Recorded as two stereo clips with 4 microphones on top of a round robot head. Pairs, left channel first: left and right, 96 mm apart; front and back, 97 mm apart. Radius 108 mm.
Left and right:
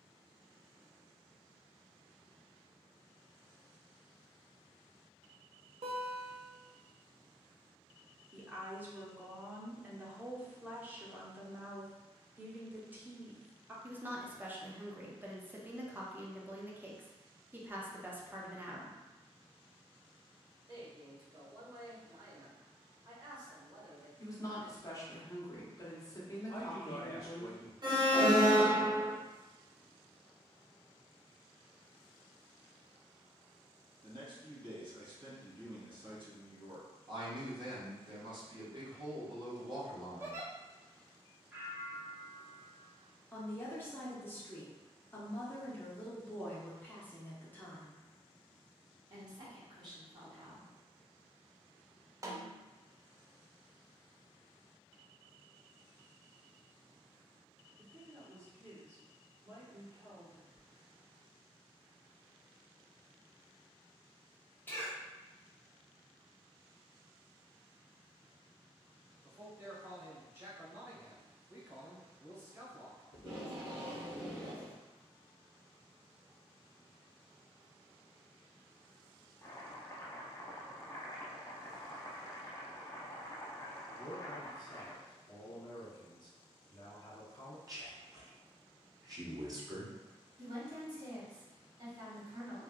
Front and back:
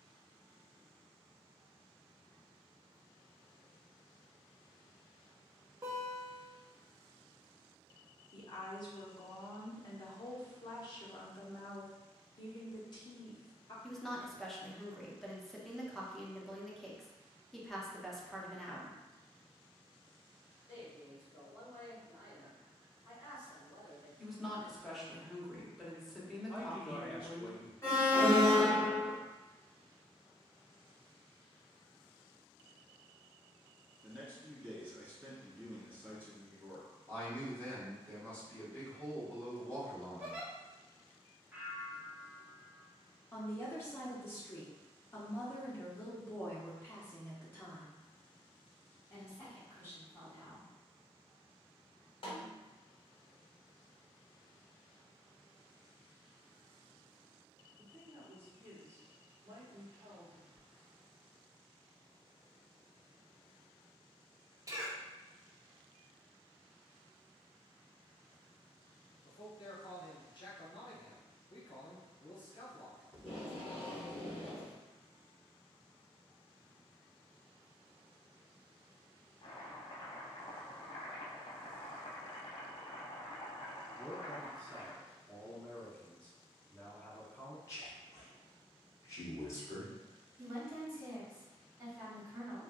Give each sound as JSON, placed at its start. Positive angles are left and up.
{"t": 5.8, "sound": "a guitar", "azimuth_deg": -115, "distance_m": 0.6}
{"t": 8.3, "sound": "a woman speaking", "azimuth_deg": -20, "distance_m": 1.0}
{"t": 13.8, "sound": "a woman speaking", "azimuth_deg": -85, "distance_m": 0.8}
{"t": 20.7, "sound": "a man speaking", "azimuth_deg": -45, "distance_m": 1.9}
{"t": 24.2, "sound": "a woman speaking", "azimuth_deg": 95, "distance_m": 1.2}
{"t": 26.5, "sound": "a man speaking", "azimuth_deg": 80, "distance_m": 1.1}
{"t": 27.8, "sound": "an alarm", "azimuth_deg": -60, "distance_m": 1.1}
{"t": 34.0, "sound": "a man speaking", "azimuth_deg": -105, "distance_m": 1.7}
{"t": 37.1, "sound": "a man speaking", "azimuth_deg": -70, "distance_m": 1.8}
{"t": 40.2, "sound": "a giggle", "azimuth_deg": -125, "distance_m": 1.2}
{"t": 41.5, "sound": "a bell", "azimuth_deg": -115, "distance_m": 1.1}
{"t": 43.3, "sound": "a woman speaking", "azimuth_deg": 40, "distance_m": 1.0}
{"t": 49.1, "sound": "a woman speaking", "azimuth_deg": -60, "distance_m": 1.9}
{"t": 52.2, "sound": "a snare drum", "azimuth_deg": -30, "distance_m": 0.7}
{"t": 57.8, "sound": "a woman speaking", "azimuth_deg": -125, "distance_m": 1.2}
{"t": 60.5, "sound": "a whoosh", "azimuth_deg": -65, "distance_m": 1.2}
{"t": 64.7, "sound": "a cough", "azimuth_deg": 150, "distance_m": 1.1}
{"t": 69.2, "sound": "a man speaking", "azimuth_deg": -25, "distance_m": 1.4}
{"t": 73.1, "sound": "tape being pulled", "azimuth_deg": -40, "distance_m": 1.8}
{"t": 79.4, "sound": "chopping", "azimuth_deg": 35, "distance_m": 0.5}
{"t": 84.0, "sound": "a man speaking", "azimuth_deg": 75, "distance_m": 1.6}
{"t": 87.7, "sound": "a man speaking", "azimuth_deg": -50, "distance_m": 1.2}
{"t": 90.4, "sound": "a woman speaking", "azimuth_deg": -105, "distance_m": 1.7}